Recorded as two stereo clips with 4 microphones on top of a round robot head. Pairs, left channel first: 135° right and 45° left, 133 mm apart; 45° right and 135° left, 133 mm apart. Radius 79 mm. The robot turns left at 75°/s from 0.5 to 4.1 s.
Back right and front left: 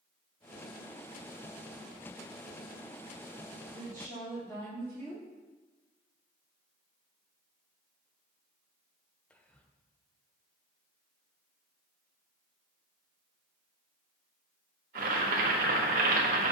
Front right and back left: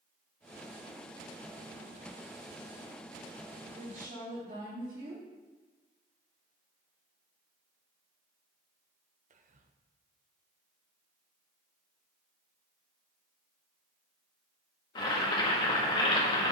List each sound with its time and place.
3.6 s a woman speaking: 175° right, 3.5 m; by 5.3 s 150° left, 3.5 m
9.3 s whispering: 145° left, 1.1 m
14.9 s boiling: 15° left, 1.4 m